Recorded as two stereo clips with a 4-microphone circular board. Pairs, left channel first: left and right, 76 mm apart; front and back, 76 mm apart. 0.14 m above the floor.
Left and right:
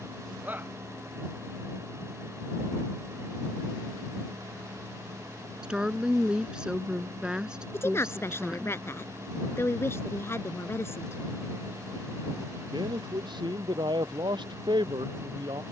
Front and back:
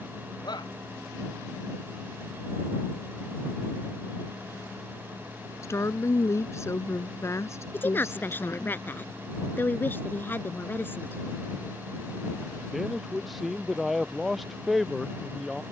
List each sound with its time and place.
0.4 s a shout: 25° right
5.6 s a woman speaking: 15° right
7.7 s a woman speaking: 50° left
12.7 s a man speaking: 90° right